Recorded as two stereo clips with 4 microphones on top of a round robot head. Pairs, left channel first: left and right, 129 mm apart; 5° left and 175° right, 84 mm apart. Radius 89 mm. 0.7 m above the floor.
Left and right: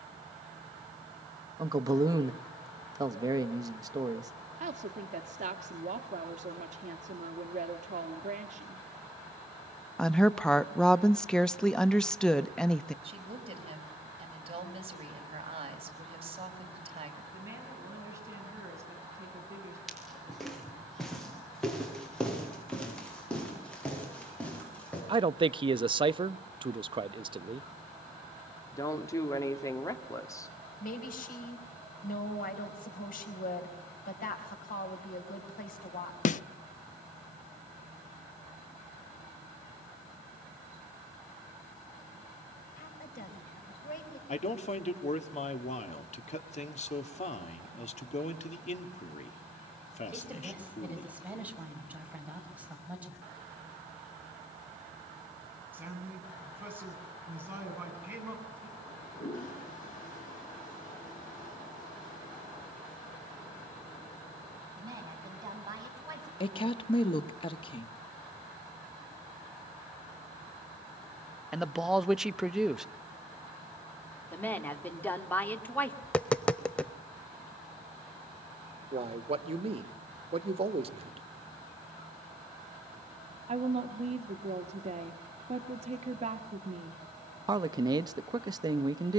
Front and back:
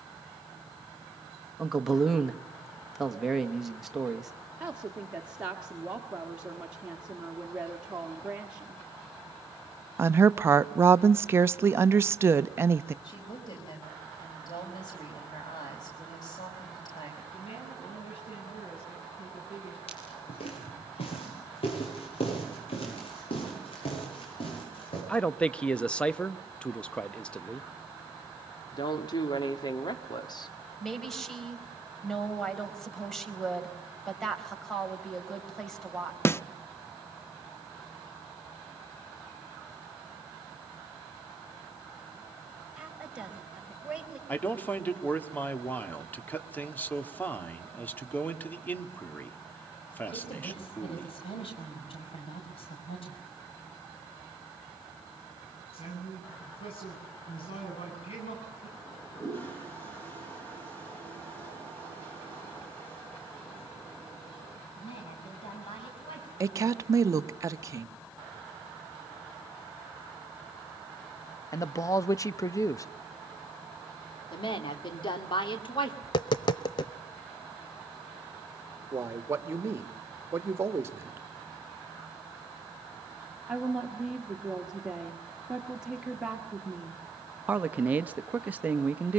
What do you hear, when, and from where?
1.6 s a man speaking: 95° right, 1.1 m
4.6 s a woman speaking: 100° right, 1.2 m
10.0 s a woman speaking: 170° left, 0.6 m
13.0 s a woman speaking: 45° right, 4 m
17.3 s a woman speaking: 20° right, 7.5 m
19.9 s footsteps: straight ahead, 5.5 m; by 25.0 s 10° left, 11 m
25.1 s a man speaking: 70° right, 0.5 m
28.7 s a woman speaking: 25° left, 2.0 m
30.8 s a woman speaking: 90° left, 4 m
36.2 s a snare drum: 65° left, 0.6 m
42.8 s a woman speaking: 105° left, 4.5 m
44.3 s a man speaking: 70° left, 1.9 m
50.1 s a woman speaking: 10° right, 5 m
55.7 s a man speaking: 15° right, 8.5 m
58.8 s a toilet flushing: 65° left, 7 m
64.8 s a woman speaking: 30° right, 6 m
66.4 s a woman speaking: 135° left, 1.1 m
71.5 s a man speaking: 5° right, 0.6 m
74.3 s a woman speaking: 15° left, 2 m
76.0 s tapping: 10° left, 0.6 m
78.9 s a man speaking: 120° right, 1.2 m
83.5 s a woman speaking: 95° right, 1.3 m
87.5 s a man speaking: 120° right, 0.7 m